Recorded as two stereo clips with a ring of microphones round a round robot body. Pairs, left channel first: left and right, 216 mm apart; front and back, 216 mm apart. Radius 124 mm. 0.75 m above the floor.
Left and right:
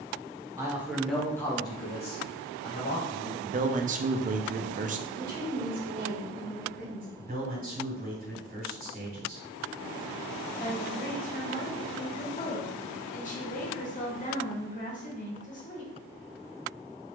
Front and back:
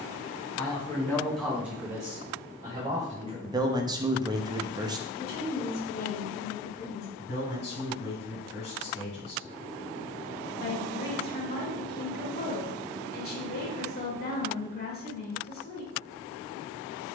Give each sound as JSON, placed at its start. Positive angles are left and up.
{"t": 0.6, "sound": "a man speaking", "azimuth_deg": -30, "distance_m": 1.2}
{"t": 3.4, "sound": "a man speaking", "azimuth_deg": -120, "distance_m": 0.5}
{"t": 5.2, "sound": "a woman speaking", "azimuth_deg": -45, "distance_m": 2.0}
{"t": 7.2, "sound": "a man speaking", "azimuth_deg": -45, "distance_m": 2.0}
{"t": 10.6, "sound": "a woman speaking", "azimuth_deg": 40, "distance_m": 1.5}